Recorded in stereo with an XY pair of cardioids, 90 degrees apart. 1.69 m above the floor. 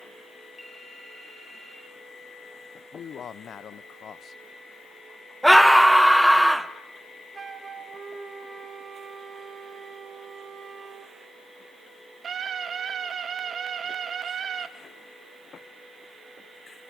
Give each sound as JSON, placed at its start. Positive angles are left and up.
{"t": 0.6, "sound": "a phone ringing", "azimuth_deg": 10, "distance_m": 7.5}
{"t": 2.9, "sound": "a man speaking", "azimuth_deg": 65, "distance_m": 0.8}
{"t": 5.4, "sound": "a scream", "azimuth_deg": 0, "distance_m": 1.8}
{"t": 7.3, "sound": "a flute", "azimuth_deg": -50, "distance_m": 4.0}
{"t": 12.2, "sound": "a scream", "azimuth_deg": -55, "distance_m": 2.5}